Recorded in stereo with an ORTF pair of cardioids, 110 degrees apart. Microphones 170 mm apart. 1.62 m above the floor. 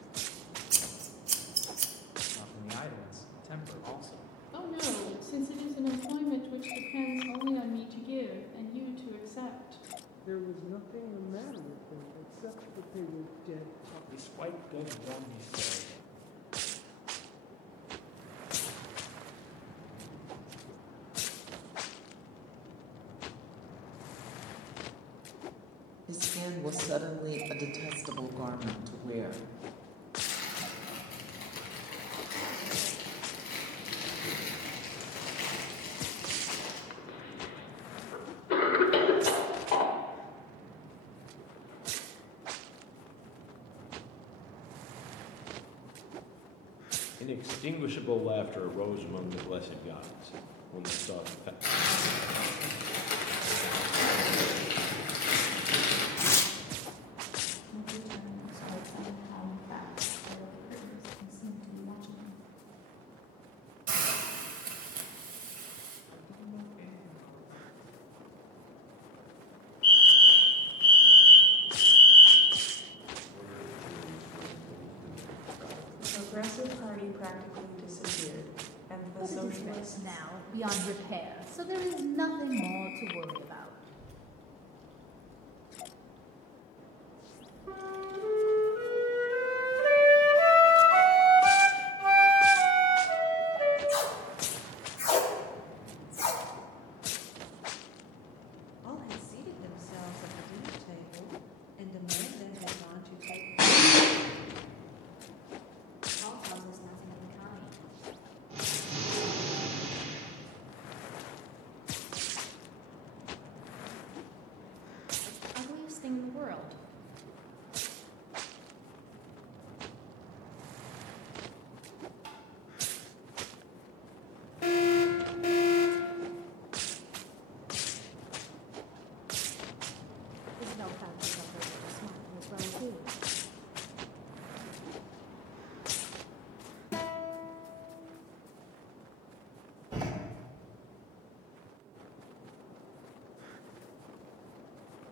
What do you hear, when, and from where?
0.7 s scissors: 45° right, 0.5 m
2.3 s a man speaking: 35° left, 0.7 m
4.5 s a woman speaking: 30° left, 0.8 m
10.2 s a woman speaking: 45° left, 0.5 m
14.1 s a man speaking: 40° left, 0.8 m
26.1 s a woman speaking: 25° right, 0.9 m
30.2 s tearing paper: 65° left, 1.6 m
36.9 s a cough: 70° left, 1.4 m
47.2 s a man speaking: 45° left, 0.7 m
51.6 s tearing paper: 65° left, 1.5 m
56.2 s tearing paper: 15° left, 0.6 m
57.7 s a woman speaking: 65° left, 1.6 m
63.9 s a hiss: 55° right, 1.1 m
66.1 s a man speaking: 45° left, 0.8 m
69.8 s a fire alarm: 65° left, 1.5 m
73.2 s a man speaking: 5° right, 1.4 m
76.0 s a woman speaking: 5° left, 1.3 m
79.2 s a woman speaking: 15° right, 0.6 m
83.8 s a child speaking: 40° right, 1.2 m
87.7 s a flute: 25° right, 1.4 m
93.9 s tape being pulled: 40° left, 1.0 m
98.8 s a woman speaking: 70° left, 0.7 m
103.6 s a drill: 65° left, 1.6 m
106.2 s a woman speaking: 65° left, 1.4 m
108.5 s an explosion: 35° right, 1.0 m
115.2 s a woman speaking: 60° right, 0.7 m
122.2 s tapping: 45° right, 0.9 m
124.6 s an alarm: 60° left, 1.4 m
130.6 s a woman speaking: 25° right, 0.6 m
136.9 s a guitar: 15° left, 0.6 m
139.9 s a door slam: 25° right, 1.1 m